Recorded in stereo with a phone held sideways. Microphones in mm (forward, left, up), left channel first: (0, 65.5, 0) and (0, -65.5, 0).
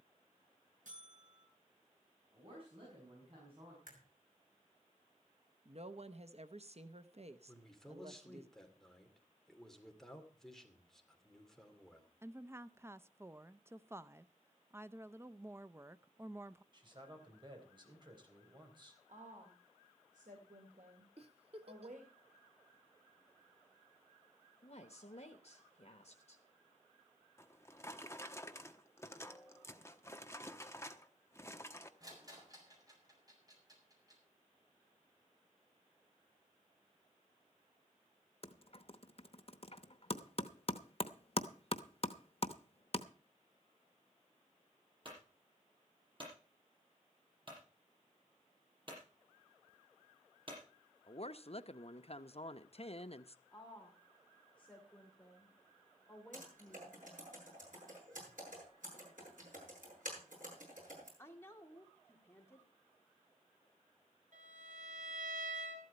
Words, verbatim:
The worst looking one comes on. No one has ever seen her face. When we fell asleep that night, it was without visions of Newfound Well. And from half past four till five, either a little more work or more... She sat up in bed and was interested at once. Ah, said Gwynplaine. Awake. Why so late? He asked. A worse-looking one comes on at ten and... Ah, said Gwynplaine. Awake me. I know, he panted.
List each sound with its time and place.
0.8 s a buzzer: 70° right (ahead or behind), 8.5 m
2.3 s a woman speaking: 45° right (ahead or behind), 6.5 m
3.9 s a crack: 80° right, 5.5 m
5.7 s a woman speaking: 55° right (ahead or behind), 0.8 m
7.5 s a man speaking: 5° left (ahead or behind), 2.5 m
12.2 s a woman speaking: 20° right (ahead or behind), 0.5 m
16.7 s a man speaking: 35° right (ahead or behind), 4 m
19.1 s a woman speaking: 85° right, 3 m
21.2 s a giggle: 50° right (ahead or behind), 1.2 m
24.6 s a woman speaking: 55° left (ahead or behind), 1.1 m
27.4 s a drawer: 20° left (ahead or behind), 1.0 m
32.0 s a rattle: 30° right (ahead or behind), 4.5 m
38.4 s typing on a keyboard: 50° left (ahead or behind), 0.8 m
45.0 s a clunk: 40° right (ahead or behind), 7 m
51.1 s a woman speaking: 50° left (ahead or behind), 0.7 m
53.5 s a woman speaking: 10° left (ahead or behind), 3 m
56.3 s typing on a keyboard: 80° right, 9 m
61.2 s a woman speaking: 20° left (ahead or behind), 2.5 m
64.3 s a violin: 70° right (ahead or behind), 4 m